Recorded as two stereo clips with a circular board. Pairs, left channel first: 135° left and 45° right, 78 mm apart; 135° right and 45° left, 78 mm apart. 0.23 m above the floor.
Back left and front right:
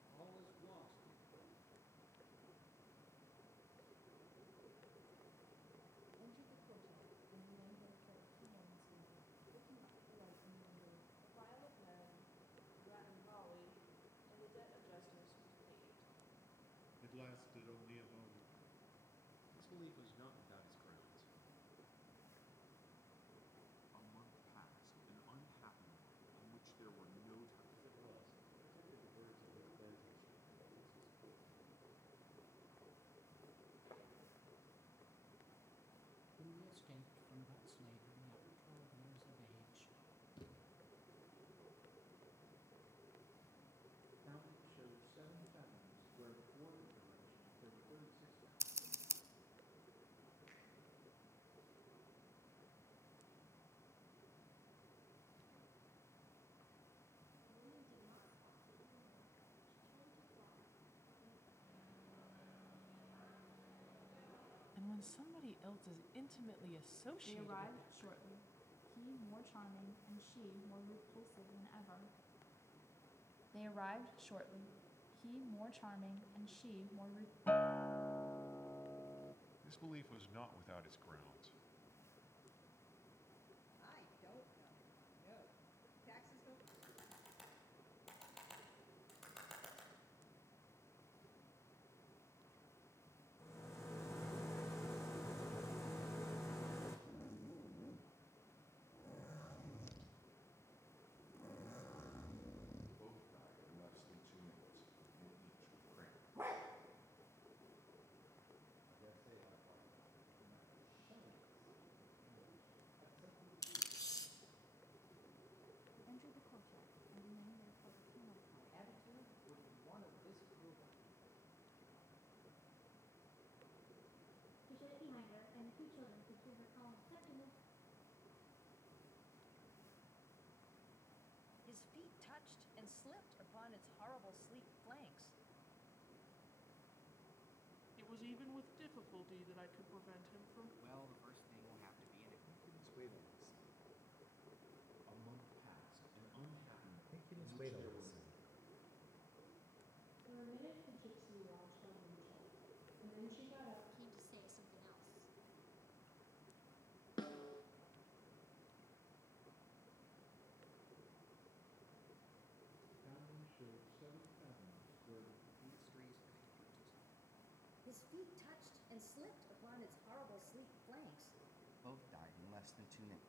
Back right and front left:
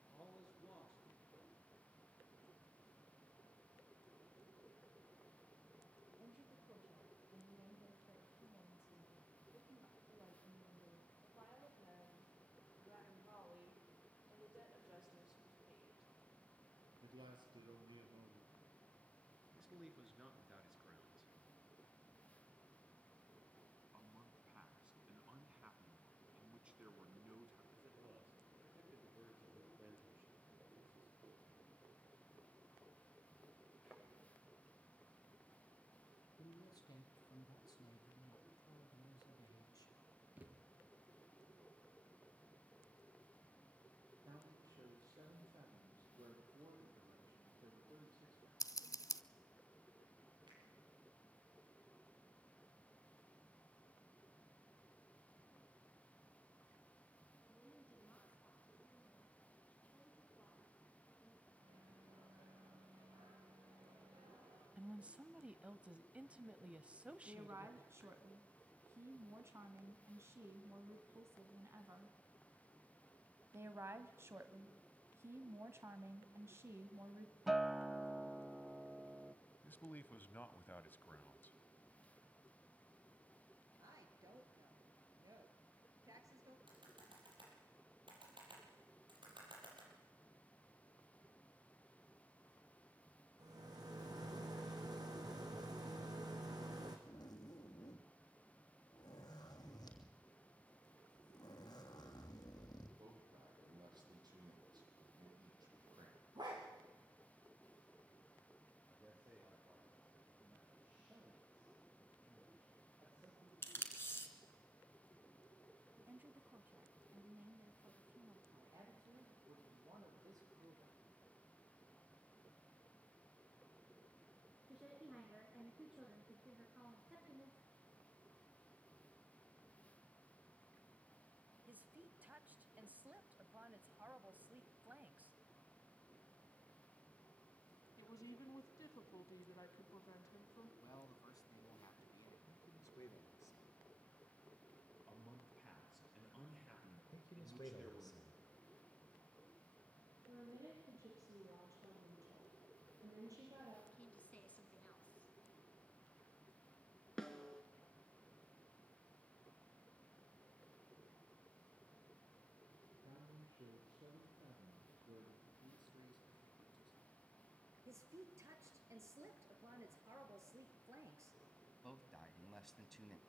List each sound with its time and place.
0.1 s a man speaking: 145° left, 7 m
6.1 s a woman speaking: 35° right, 7 m
11.2 s a woman speaking: 120° left, 9.5 m
17.0 s a man speaking: 50° left, 4 m
19.5 s a man speaking: 125° left, 3 m
23.9 s a man speaking: 115° left, 1.8 m
27.7 s a man speaking: 25° right, 5 m
33.8 s a thud: 135° left, 9 m
36.4 s a man speaking: 135° right, 1.6 m
40.4 s a thud: 115° left, 2.5 m
44.2 s a man speaking: 5° left, 6.5 m
48.6 s scissors: 95° right, 0.7 m
50.5 s a finger snap: 60° left, 6.5 m
57.4 s a woman speaking: 65° right, 5.5 m
61.5 s a microwave: 55° left, 7.5 m
64.8 s a woman speaking: 75° left, 0.9 m
67.2 s a woman speaking: 90° left, 2.5 m
73.5 s a woman speaking: 50° left, 1.6 m
77.5 s a guitar: 130° left, 0.8 m
79.6 s a man speaking: 165° right, 1.0 m
83.8 s a woman speaking: 85° left, 3.5 m
86.7 s typing on a keyboard: 50° left, 7 m
93.4 s a rattle: 80° left, 3.5 m
97.1 s a zipper: 170° right, 3 m
103.0 s a man speaking: 75° left, 9 m
106.3 s a dog barking: 15° left, 7 m
108.9 s a man speaking: 20° right, 8 m
113.6 s tape being pulled: 170° left, 2.5 m
116.0 s a woman speaking: 105° left, 1.7 m
118.5 s a man speaking: 85° left, 8.5 m
124.7 s a woman speaking: 125° left, 3 m
131.7 s a woman speaking: 75° left, 1.0 m
138.0 s a woman speaking: 140° right, 2.0 m
140.8 s a man speaking: 115° right, 1.9 m
142.5 s a man speaking: straight behind, 3 m
145.1 s a man speaking: 45° right, 4 m
147.1 s a man speaking: 100° right, 3 m
150.3 s a woman speaking: straight ahead, 6.5 m
153.9 s a woman speaking: 65° right, 2.5 m
157.2 s a snare drum: 140° left, 2 m
163.0 s a man speaking: 30° left, 4 m
165.6 s a man speaking: 45° left, 4 m
167.8 s a woman speaking: 5° right, 3.5 m
171.8 s a man speaking: 50° right, 1.5 m